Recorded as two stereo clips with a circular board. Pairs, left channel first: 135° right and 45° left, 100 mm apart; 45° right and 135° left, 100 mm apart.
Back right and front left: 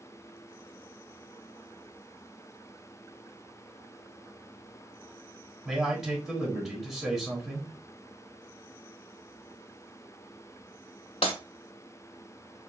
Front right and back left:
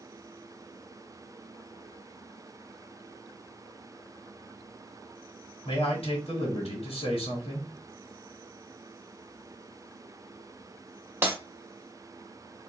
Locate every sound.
5.7 s a man speaking: 40° right, 1.7 m
11.2 s breaking glass: 155° right, 1.4 m